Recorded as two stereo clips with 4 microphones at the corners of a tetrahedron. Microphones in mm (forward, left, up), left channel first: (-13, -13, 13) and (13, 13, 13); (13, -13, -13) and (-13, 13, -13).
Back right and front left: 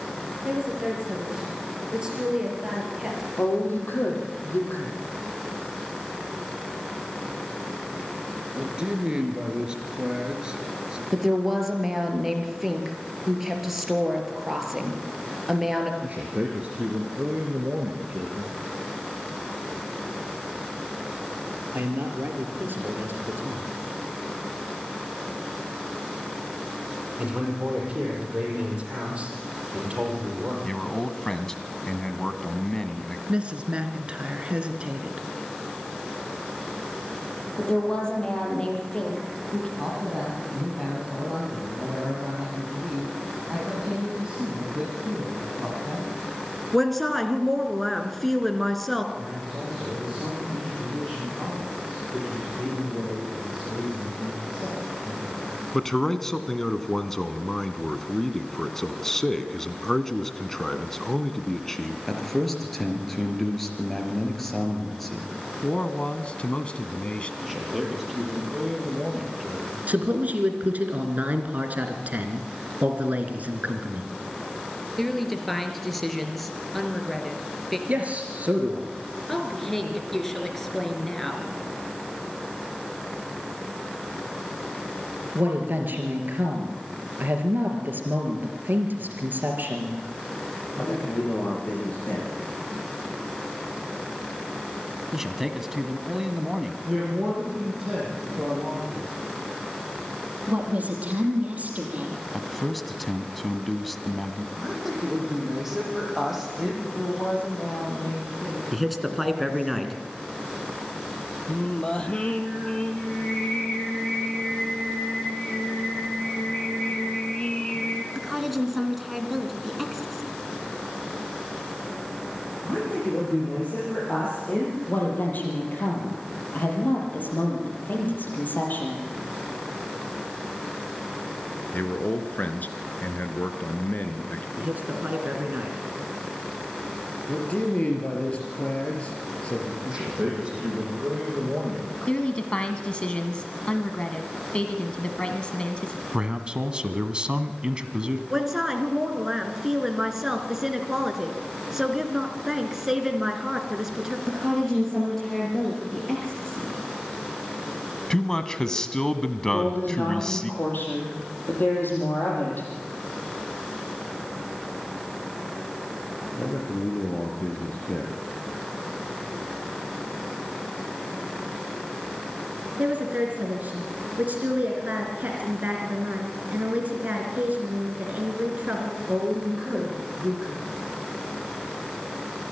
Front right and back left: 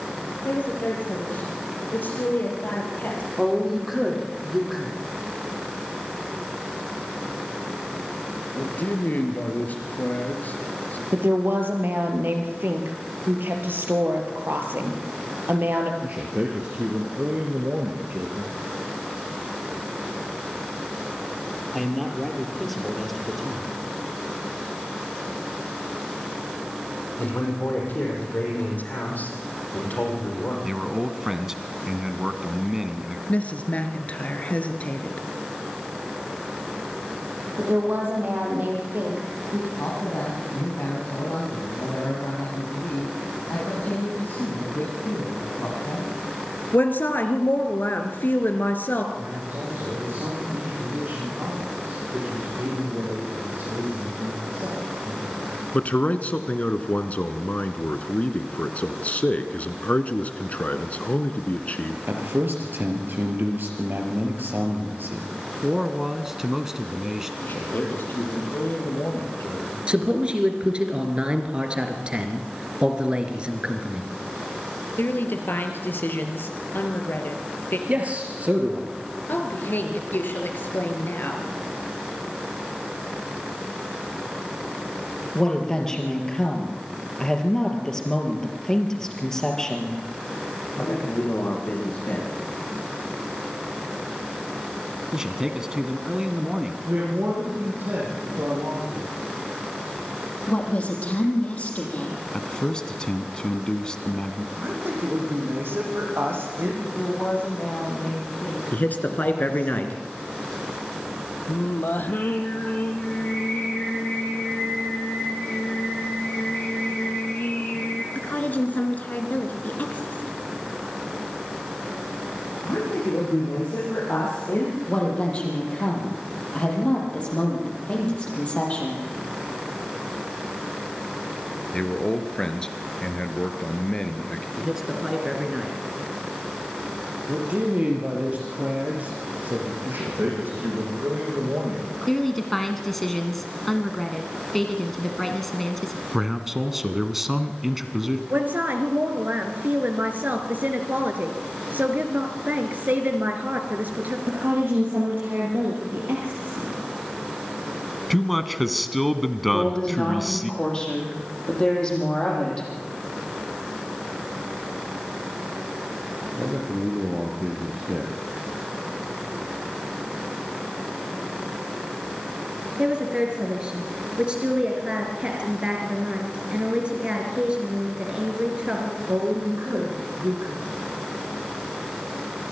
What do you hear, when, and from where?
0.5 s a woman speaking: 20° right, 4 m
3.4 s a woman speaking: 140° right, 6 m
8.5 s a man speaking: 15° right, 3.5 m
11.1 s a woman speaking: 130° left, 3.5 m
16.0 s a man speaking: 100° left, 2.5 m
21.7 s a man speaking: 45° left, 4 m
27.2 s a man speaking: 10° right, 6.5 m
30.6 s a man speaking: straight behind, 1.2 m
33.3 s a woman speaking: 5° right, 2 m
37.6 s a woman speaking: 165° left, 6 m
39.8 s a man speaking: 15° right, 7.5 m
46.7 s a woman speaking: 45° right, 1.9 m
49.1 s a man speaking: 130° left, 7 m
55.7 s a man speaking: 60° right, 1.3 m
62.1 s a man speaking: 145° left, 4 m
65.6 s a man speaking: 160° right, 1.3 m
67.4 s a man speaking: 40° right, 5.5 m
69.9 s a man speaking: 80° left, 2.5 m
74.9 s a woman speaking: 45° right, 3 m
77.9 s a man speaking: 90° left, 3 m
79.3 s a woman speaking: 55° right, 3.5 m
85.3 s a woman speaking: 25° left, 4 m
90.7 s a man speaking: 90° right, 8.5 m
95.1 s a man speaking: 105° left, 1.1 m
96.8 s a man speaking: 125° left, 6 m
100.5 s a woman speaking: straight ahead, 5 m
102.3 s a man speaking: 45° right, 1.1 m
104.5 s a woman speaking: 130° left, 6 m
106.8 s a woman speaking: 90° right, 6.5 m
108.7 s a man speaking: 40° right, 2 m
111.5 s singing: 70° right, 1.8 m
118.2 s a woman speaking: 40° right, 2 m
122.6 s a woman speaking: 75° right, 6 m
124.9 s a woman speaking: 100° right, 6 m
131.7 s a man speaking: 110° right, 1.9 m
134.6 s a man speaking: 60° left, 2.5 m
137.3 s a man speaking: 175° left, 4 m
139.8 s a man speaking: 110° left, 7.5 m
142.0 s a woman speaking: 120° right, 1.3 m
146.1 s a man speaking: 60° left, 1.4 m
148.3 s a woman speaking: 125° left, 2.5 m
154.3 s a woman speaking: 145° left, 4 m
158.1 s a man speaking: 135° right, 1.0 m
159.5 s a woman speaking: 115° right, 7 m
166.3 s a man speaking: 175° right, 3 m
172.8 s a woman speaking: 80° left, 3 m
179.1 s a woman speaking: 120° left, 9.5 m